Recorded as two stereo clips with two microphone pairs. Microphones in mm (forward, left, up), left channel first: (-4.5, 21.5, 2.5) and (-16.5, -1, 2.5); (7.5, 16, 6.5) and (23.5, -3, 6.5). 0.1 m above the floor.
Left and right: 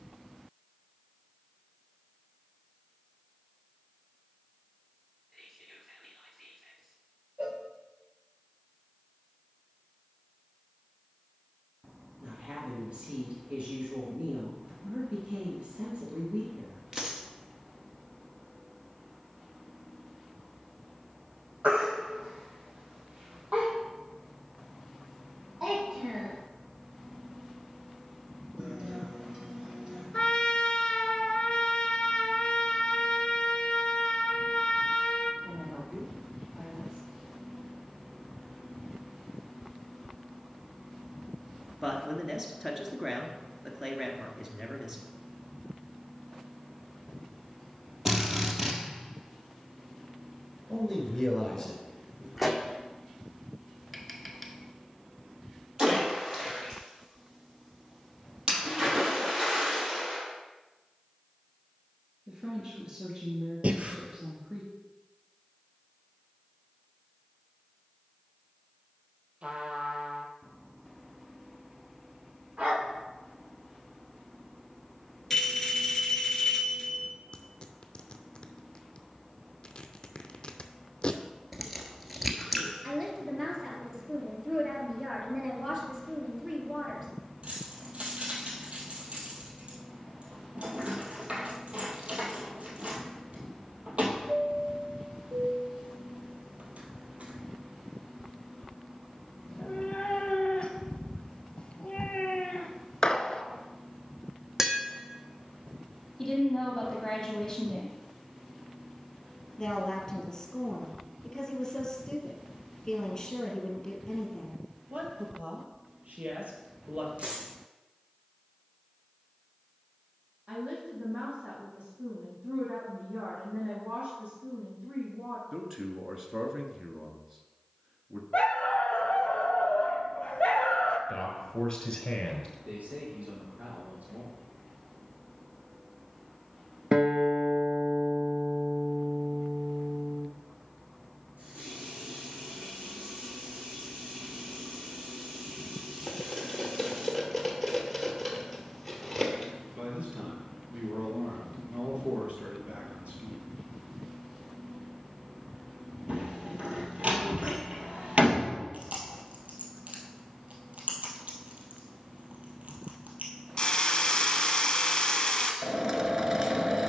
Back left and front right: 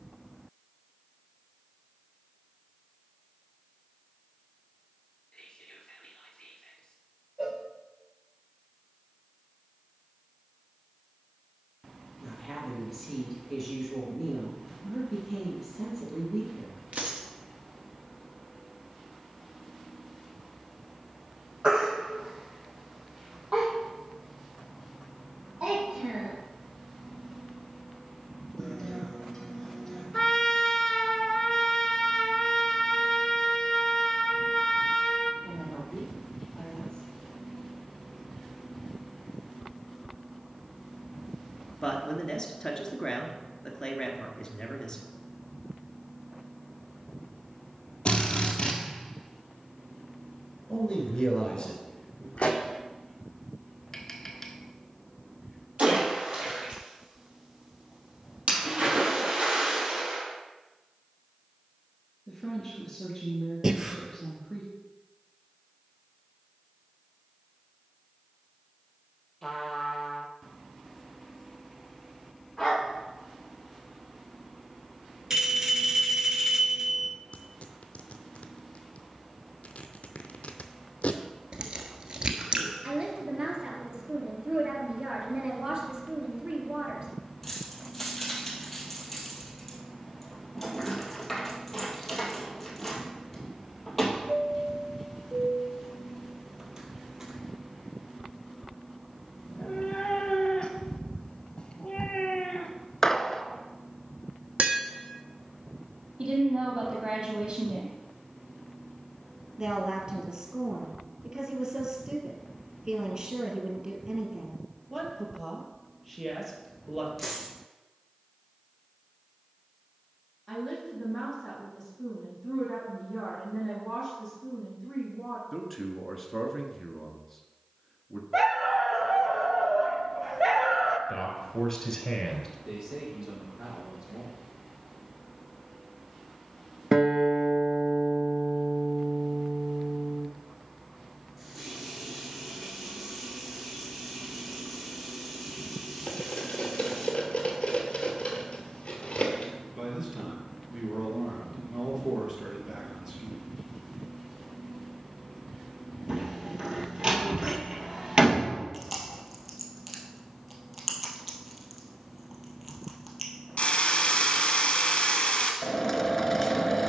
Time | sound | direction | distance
5.3 | whispering | 165° left | 1.6 m
7.4 | a cowbell | 110° right | 4 m
12.2 | a woman speaking | 140° right | 2.5 m
16.9 | a dropped coin | 55° right | 1.6 m
21.6 | a baby crying | 100° right | 3.5 m
25.6 | a child speaking | 45° right | 4 m
28.6 | a guitar | 160° right | 3 m
30.1 | a trumpet | 75° left | 0.6 m
35.4 | a woman speaking | 175° right | 3 m
41.8 | a man speaking | 175° left | 1.3 m
48.0 | a drill | 165° left | 1.3 m
50.7 | a man speaking | 155° left | 2 m
52.4 | a pop | 160° left | 1.4 m
53.9 | tapping | 160° left | 0.8 m
55.8 | a splash | 60° right | 3.5 m
62.3 | a woman speaking | 165° right | 1.7 m
63.6 | breathing | 115° right | 0.8 m
69.4 | a trumpet | 150° right | 1.1 m
72.6 | a dog barking | 150° right | 4 m
75.3 | a bell | 10° right | 1.0 m
77.3 | tearing paper | 110° left | 0.6 m
81.5 | a crack | 35° right | 1.0 m
82.8 | a woman speaking | 50° right | 2 m
87.4 | keys jangling | 145° right | 1.9 m
94.3 | a chime | 115° right | 1.3 m
99.4 | a cat meowing | 95° left | 0.9 m
103.0 | a gunshot | 80° left | 0.6 m
104.6 | tapping | 45° right | 1.4 m
106.2 | a woman speaking | 20° right | 3 m
109.6 | a woman speaking | 5° right | 2 m
114.9 | a woman speaking | 135° right | 2 m
117.2 | a dropped coin | 145° right | 2.5 m
120.5 | a woman speaking | 130° right | 4 m
125.5 | a man speaking | 145° right | 1.1 m
128.3 | a dog barking | 30° left | 0.7 m
131.1 | a man speaking | 75° left | 1.1 m
132.7 | a man speaking | 100° right | 3 m
136.9 | a guitar | 95° right | 0.7 m
141.4 | a running tap | 130° right | 3.5 m
146.1 | cutlery clinking | 150° left | 1.3 m
149.7 | a man speaking | 105° right | 1.9 m
156.1 | a door slam | 95° right | 2 m
158.7 | chewing | 130° right | 1.4 m
163.6 | a drill | 115° left | 1.1 m
165.6 | a drill | 160° right | 0.6 m